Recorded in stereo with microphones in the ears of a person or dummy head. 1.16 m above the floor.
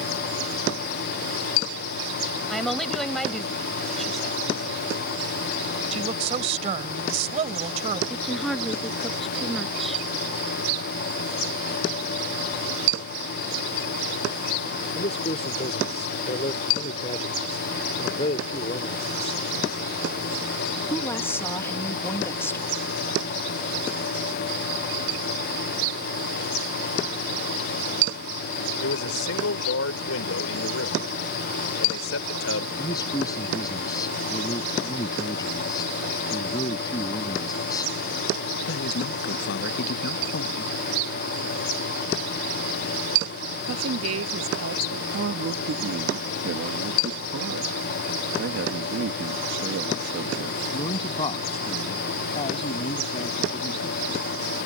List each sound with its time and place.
2.5 s a woman speaking: centre (ahead or behind)
5.9 s a woman speaking: 40° right (ahead or behind)
8.1 s a woman speaking: centre (ahead or behind)
14.9 s a man speaking: 35° left (ahead or behind)
20.9 s a woman speaking: 15° left (ahead or behind)
28.8 s a man speaking: 80° left
32.8 s a man speaking: 20° left (ahead or behind)
38.7 s a man speaking: 60° left (ahead or behind)
43.7 s a woman speaking: 85° right
45.1 s a man speaking: 60° right (ahead or behind)
50.7 s a man speaking: 30° left (ahead or behind)